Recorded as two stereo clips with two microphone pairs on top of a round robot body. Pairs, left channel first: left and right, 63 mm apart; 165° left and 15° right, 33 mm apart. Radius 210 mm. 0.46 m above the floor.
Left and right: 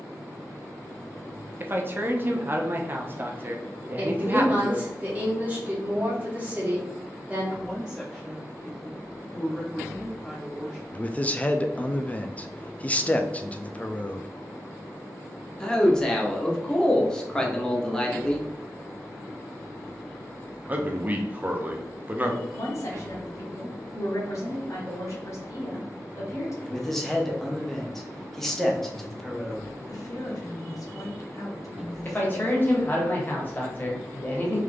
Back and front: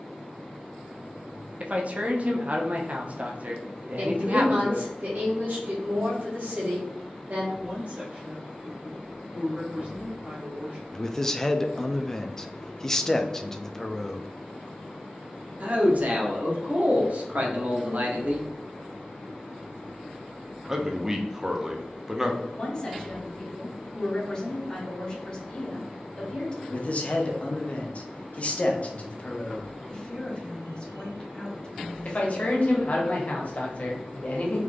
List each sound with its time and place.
1.6 s a man speaking: 45° right, 1.0 m
4.0 s a woman speaking: 25° right, 1.3 m
7.6 s a woman speaking: 15° left, 1.6 m
10.9 s a man speaking: 125° left, 0.7 m
15.6 s a man speaking: 15° left, 1.4 m
20.7 s a man speaking: 85° right, 1.1 m
22.5 s a woman speaking: 110° left, 2.5 m
26.6 s a man speaking: 175° left, 1.2 m
29.9 s a woman speaking: 105° left, 2 m
32.0 s a man speaking: 145° left, 1.6 m